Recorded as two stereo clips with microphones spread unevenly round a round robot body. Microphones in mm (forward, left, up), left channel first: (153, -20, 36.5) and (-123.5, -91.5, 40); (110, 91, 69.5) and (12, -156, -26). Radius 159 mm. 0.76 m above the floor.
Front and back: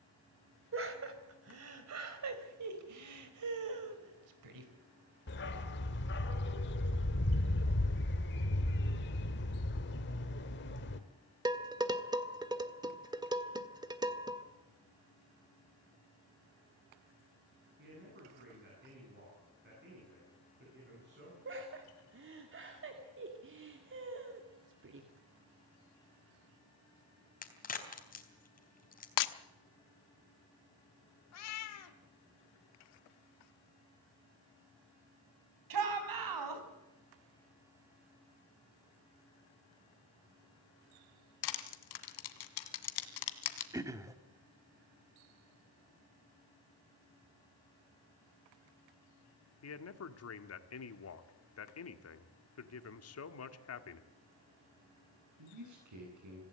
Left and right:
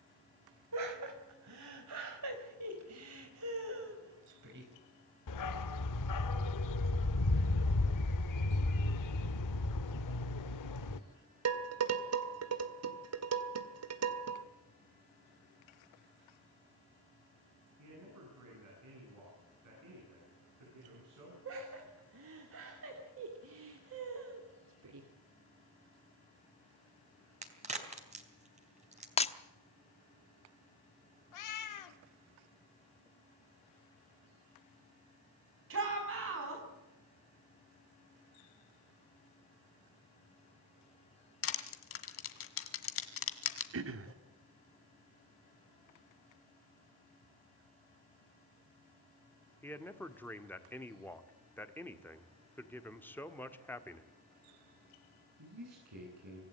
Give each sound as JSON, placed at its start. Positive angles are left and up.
{"t": 0.7, "sound": "laughter", "azimuth_deg": -120, "distance_m": 4.5}
{"t": 5.3, "sound": "a dog barking", "azimuth_deg": 75, "distance_m": 1.1}
{"t": 11.4, "sound": "dishes clattering", "azimuth_deg": -90, "distance_m": 1.7}
{"t": 17.8, "sound": "a man speaking", "azimuth_deg": -115, "distance_m": 9.0}
{"t": 21.4, "sound": "laughter", "azimuth_deg": -120, "distance_m": 2.5}
{"t": 27.4, "sound": "a crack", "azimuth_deg": -45, "distance_m": 3.5}
{"t": 29.2, "sound": "breaking glass", "azimuth_deg": -5, "distance_m": 1.1}
{"t": 31.3, "sound": "a cat meowing", "azimuth_deg": 55, "distance_m": 1.4}
{"t": 35.7, "sound": "a shout", "azimuth_deg": -160, "distance_m": 5.0}
{"t": 41.4, "sound": "crushing", "azimuth_deg": 40, "distance_m": 1.8}
{"t": 43.7, "sound": "throat clearing", "azimuth_deg": -85, "distance_m": 1.6}
{"t": 49.6, "sound": "a man speaking", "azimuth_deg": -20, "distance_m": 1.8}
{"t": 55.4, "sound": "a man speaking", "azimuth_deg": -145, "distance_m": 9.0}